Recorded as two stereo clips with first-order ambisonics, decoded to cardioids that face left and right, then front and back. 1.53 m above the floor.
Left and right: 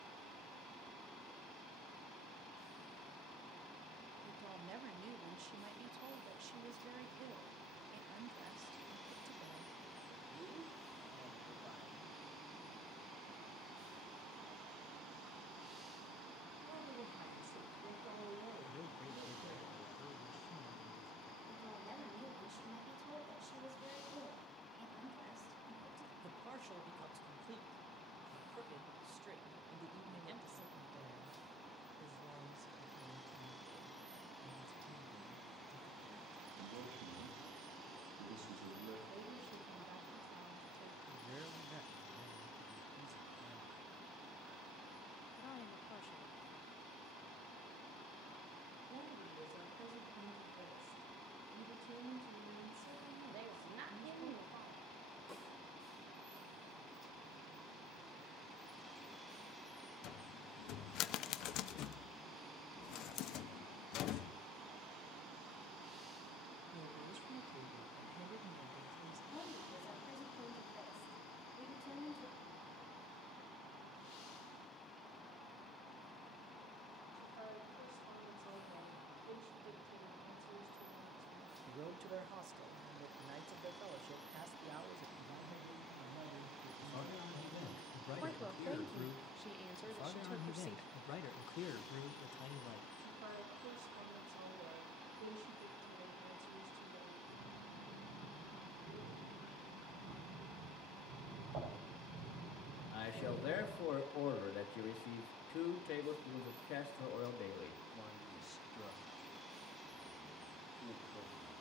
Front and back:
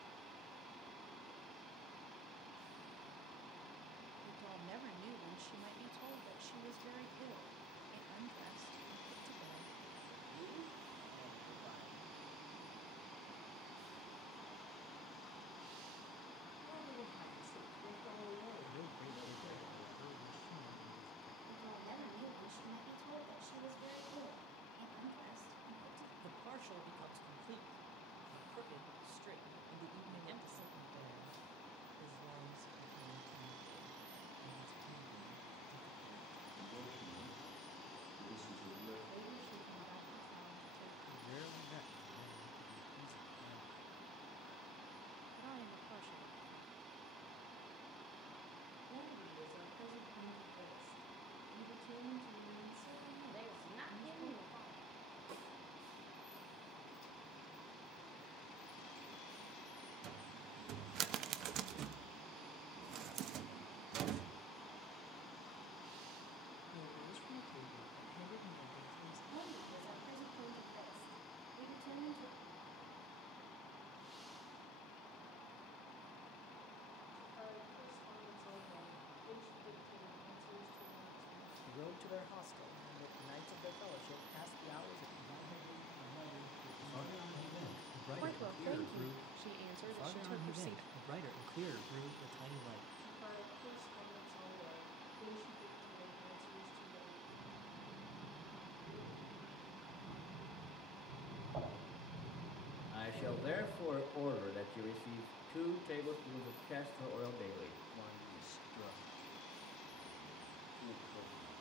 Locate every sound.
4.2 s a woman speaking: 140° right, 0.8 m
10.2 s a man speaking: 155° right, 3 m
16.6 s a woman speaking: 55° right, 3 m
18.7 s a man speaking: 20° left, 1.1 m
21.4 s a woman speaking: 165° right, 5.5 m
26.2 s a man speaking: 155° right, 1.3 m
29.7 s a woman speaking: 160° right, 1.6 m
36.6 s a man speaking: 95° right, 2.5 m
39.1 s a woman speaking: 130° right, 3.5 m
41.1 s a man speaking: 15° right, 0.8 m
45.4 s a woman speaking: 140° left, 0.6 m
48.9 s a woman speaking: 140° right, 3.5 m
53.3 s a woman speaking: 105° right, 1.0 m
55.3 s a snare drum: 165° right, 6 m
60.0 s a cupboard door: 130° left, 0.7 m
66.7 s a woman speaking: 35° right, 1.5 m
69.3 s a woman speaking: 170° left, 4.5 m
77.1 s a woman speaking: 60° right, 5 m
81.7 s a man speaking: 40° right, 0.9 m
85.2 s a man speaking: 115° right, 2.5 m
86.8 s a man speaking: 60° left, 2.5 m
88.1 s a woman speaking: straight behind, 0.8 m
89.9 s a man speaking: 130° left, 1.1 m
93.0 s a woman speaking: 100° right, 3.5 m
97.3 s breathing: 125° right, 8 m
102.9 s a man speaking: 65° left, 2.5 m
107.9 s a man speaking: 10° left, 1.9 m